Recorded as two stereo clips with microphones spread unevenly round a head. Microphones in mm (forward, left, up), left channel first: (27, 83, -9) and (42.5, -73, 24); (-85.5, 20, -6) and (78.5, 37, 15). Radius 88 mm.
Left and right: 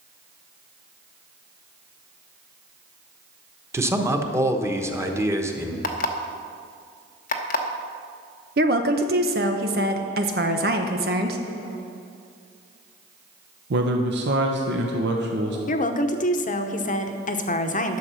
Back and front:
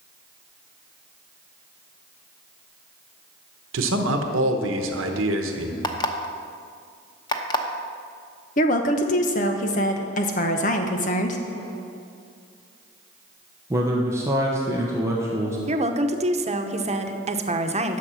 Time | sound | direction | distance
3.7 | a man speaking | 10° right | 1.1 m
5.8 | an alarm clock | 125° left | 0.9 m
8.6 | a woman speaking | 125° right | 0.9 m
13.7 | a man speaking | 70° right | 1.2 m
15.7 | a woman speaking | 60° left | 0.9 m